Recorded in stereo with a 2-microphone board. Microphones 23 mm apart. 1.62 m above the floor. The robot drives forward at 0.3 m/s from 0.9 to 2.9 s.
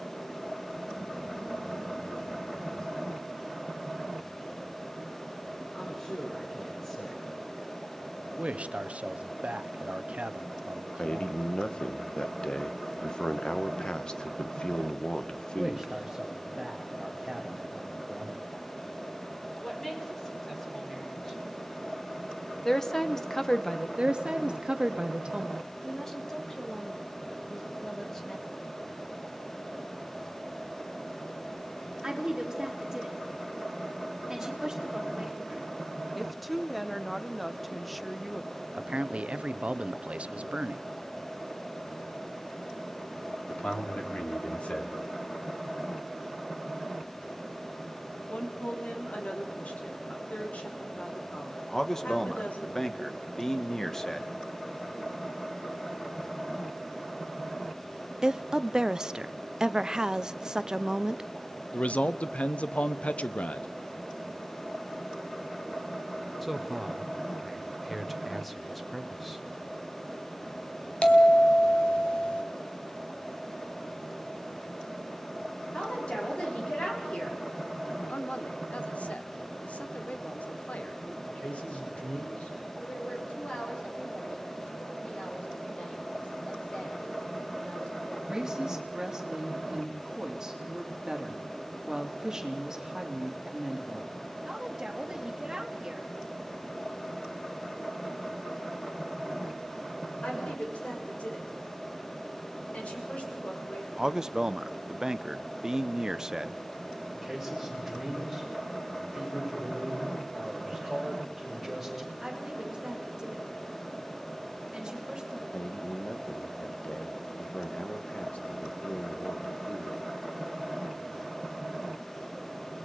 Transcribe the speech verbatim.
I'm sure I can't say. Wished ourselves back at our cabin club. I had eaten nothing that day, and for an hour past had been feeling the want of food. Wished ourselves back at our cabin club. What makes a successful marriage? Their side was covered by the their side was covered by the tumult. We mustn't talk too long. I believe it was that that did it. And she pushed the boat away from her. If two men are not enough to ensure you a... Apparently every bulb in the place was burning. The clown had agreed and said, one pulled him, another pushed him. A third shook him by the collar. August Ballmer, the banker, being near, said, if a barrister ever has such a moment, the result depends upon Petrograd. So far, I appear to answer his purpose. How the devil did he get out here? On Monday, as I said, he set the wigwams on fire. Casey's dreams. There were two hours every morning, three hours every night, and then Grace's wrestling and quoits were better, while fishing was highly commendable. How the devil did he get out here? I believe it was that that did it. And she pushed the book away from August Bellmar, the banker, being near, said, Cases and dreams, eager to live, hours hard to adjust. I believe it was that that did it. And she pushed the book away. I had eaten nothing that day, and for an hour past, I was feeling the want of food.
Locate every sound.
5.7 s a woman speaking: 35° left (ahead or behind), 5 m
8.4 s a man speaking: 70° right (ahead or behind), 0.8 m
11.0 s a man speaking: 35° left (ahead or behind), 1.2 m
15.6 s a man speaking: 10° right (ahead or behind), 1.6 m
19.6 s a woman speaking: 15° left (ahead or behind), 5 m
22.6 s a woman speaking: 20° left (ahead or behind), 1.2 m
24.0 s a woman speaking: 45° right (ahead or behind), 0.9 m
25.8 s a woman speaking: 15° left (ahead or behind), 2 m
32.0 s a woman speaking: 20° right (ahead or behind), 4.5 m
36.2 s a woman speaking: centre (ahead or behind), 0.8 m
38.7 s a man speaking: 60° right (ahead or behind), 0.8 m
43.5 s a man speaking: 65° left (ahead or behind), 3.5 m
48.3 s a woman speaking: 80° left, 3 m
51.7 s a man speaking: 20° left (ahead or behind), 1.7 m
58.2 s a woman speaking: 30° right (ahead or behind), 0.6 m
61.7 s a man speaking: 70° left (ahead or behind), 0.7 m
66.4 s a man speaking: centre (ahead or behind), 1.1 m
71.0 s a bell: 50° left (ahead or behind), 1.9 m
75.7 s a woman speaking: 55° left (ahead or behind), 5 m
78.1 s a man speaking: 85° left, 1.3 m
81.2 s a man speaking: 70° left (ahead or behind), 7.5 m
82.8 s a woman speaking: 60° left (ahead or behind), 8.5 m
88.3 s a woman speaking: 25° right (ahead or behind), 3 m
94.4 s a woman speaking: 25° right (ahead or behind), 3 m
100.2 s a woman speaking: 65° left (ahead or behind), 5.5 m
104.0 s a man speaking: 30° right (ahead or behind), 0.6 m
107.1 s a man speaking: centre (ahead or behind), 7.5 m
112.2 s a woman speaking: 35° right (ahead or behind), 3.5 m
115.5 s a man speaking: 55° left (ahead or behind), 1.4 m